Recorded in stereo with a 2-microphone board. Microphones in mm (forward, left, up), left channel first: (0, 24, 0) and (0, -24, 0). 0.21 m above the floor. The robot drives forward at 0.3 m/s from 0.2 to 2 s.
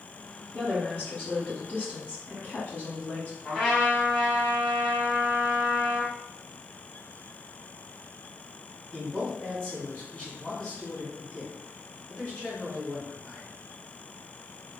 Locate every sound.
0.5 s a woman speaking: 30° left (ahead or behind), 1.8 m; by 3.4 s 35° left (ahead or behind), 1.8 m
3.5 s a trumpet: centre (ahead or behind), 1.6 m
8.9 s a man speaking: 25° left (ahead or behind), 1.3 m